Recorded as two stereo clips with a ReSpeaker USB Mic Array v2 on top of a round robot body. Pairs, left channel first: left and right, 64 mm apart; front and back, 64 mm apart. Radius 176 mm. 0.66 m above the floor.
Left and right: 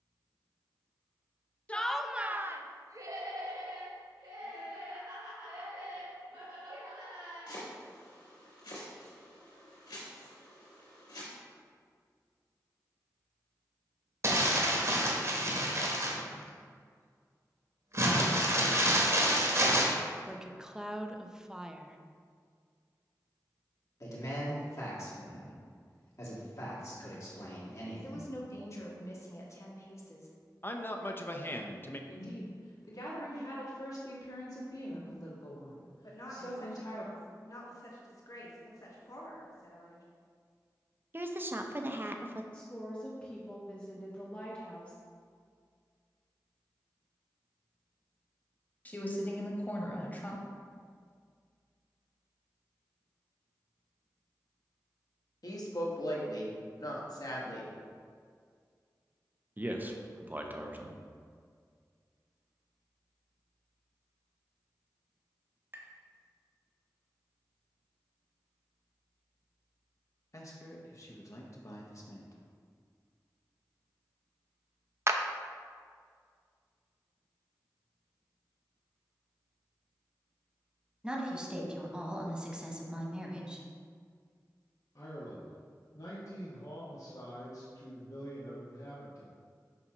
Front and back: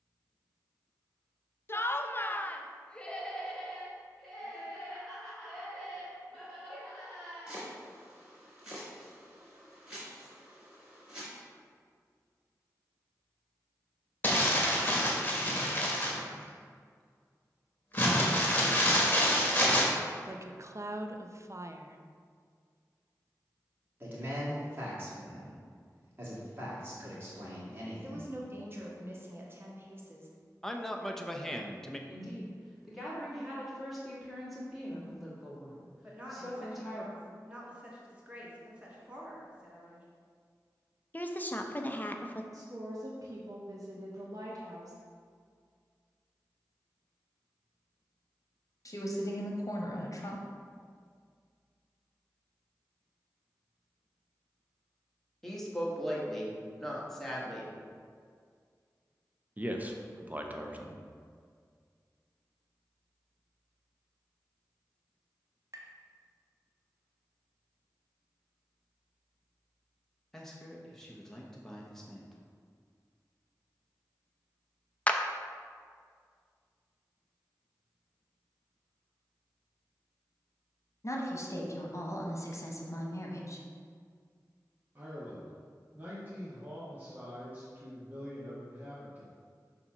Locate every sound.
1.7 s laughter: 25° left, 0.6 m; by 7.7 s 90° right, 3 m
7.5 s chopping: 100° left, 2.5 m
14.2 s crumpling: 60° right, 1.5 m
20.3 s a woman speaking: 170° right, 0.7 m
24.0 s a man speaking: 120° left, 1.8 m
28.0 s a woman speaking: 130° left, 1.4 m
30.6 s a man speaking: 80° left, 0.8 m
32.1 s a woman speaking: 90° left, 2.5 m
36.0 s a woman speaking: 110° left, 1.8 m
41.1 s a woman speaking: 50° right, 0.7 m
42.5 s a woman speaking: 155° left, 1.0 m
48.9 s a woman speaking: 25° left, 1.1 m
55.4 s a woman speaking: 85° left, 1.4 m
59.6 s a man speaking: 130° right, 0.9 m
65.7 s tapping: 145° right, 0.6 m
70.3 s a man speaking: 80° left, 0.9 m
75.1 s a clap: 65° right, 0.7 m
81.0 s a woman speaking: 15° right, 1.3 m
85.0 s a man speaking: 120° left, 1.3 m